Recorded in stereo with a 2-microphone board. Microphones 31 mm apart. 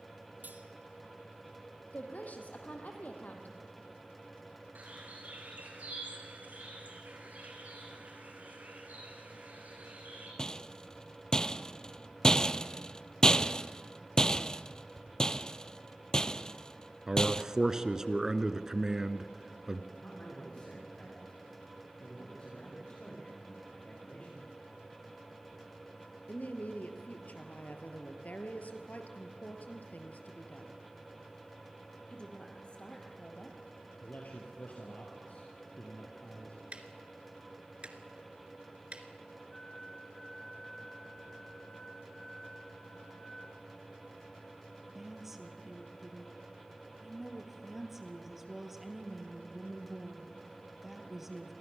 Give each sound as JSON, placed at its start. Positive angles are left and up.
{"t": 0.4, "sound": "cutlery clinking", "side_deg": -60, "distance_m": 2.0}
{"t": 1.9, "sound": "a woman speaking", "side_deg": 55, "distance_m": 4.0}
{"t": 4.8, "sound": "a bird", "side_deg": -55, "distance_m": 3.0}
{"t": 10.4, "sound": "a rattle", "side_deg": 25, "distance_m": 0.6}
{"t": 17.1, "sound": "a man speaking", "side_deg": -15, "distance_m": 1.2}
{"t": 19.9, "sound": "a man speaking", "side_deg": 40, "distance_m": 9.5}
{"t": 26.3, "sound": "a woman speaking", "side_deg": 55, "distance_m": 2.5}
{"t": 32.1, "sound": "a woman speaking", "side_deg": 35, "distance_m": 3.5}
{"t": 34.0, "sound": "a man speaking", "side_deg": 55, "distance_m": 3.0}
{"t": 36.7, "sound": "ticking", "side_deg": -40, "distance_m": 1.8}
{"t": 39.5, "sound": "a flute", "side_deg": 15, "distance_m": 3.5}
{"t": 45.0, "sound": "a woman speaking", "side_deg": -10, "distance_m": 2.5}